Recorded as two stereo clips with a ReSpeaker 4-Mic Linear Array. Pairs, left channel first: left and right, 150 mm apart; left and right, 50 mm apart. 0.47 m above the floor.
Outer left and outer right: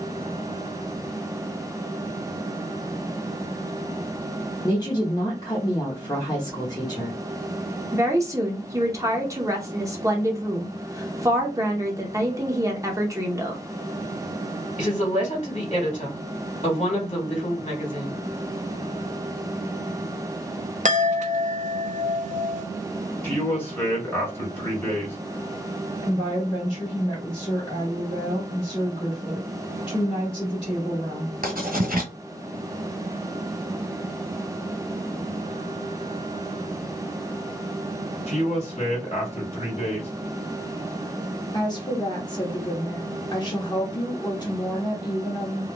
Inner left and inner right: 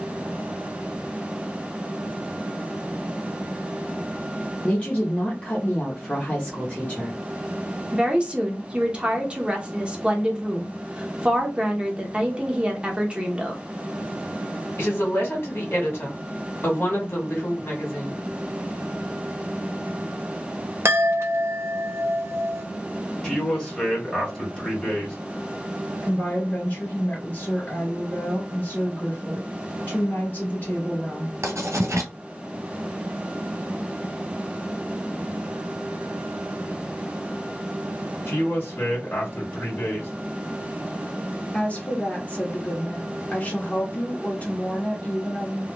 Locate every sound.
4.6 s a woman speaking: 25° left (ahead or behind), 0.8 m
7.9 s a woman speaking: 20° right (ahead or behind), 0.7 m
14.8 s a woman speaking: 50° left (ahead or behind), 2.0 m
20.9 s a chime: 55° right (ahead or behind), 0.6 m
23.2 s a woman speaking: 15° left (ahead or behind), 1.6 m
26.0 s a woman speaking: 35° left (ahead or behind), 1.9 m
31.4 s writing: 70° right (ahead or behind), 1.3 m
38.3 s a woman speaking: 45° left (ahead or behind), 1.8 m
41.5 s a woman speaking: 30° left (ahead or behind), 0.8 m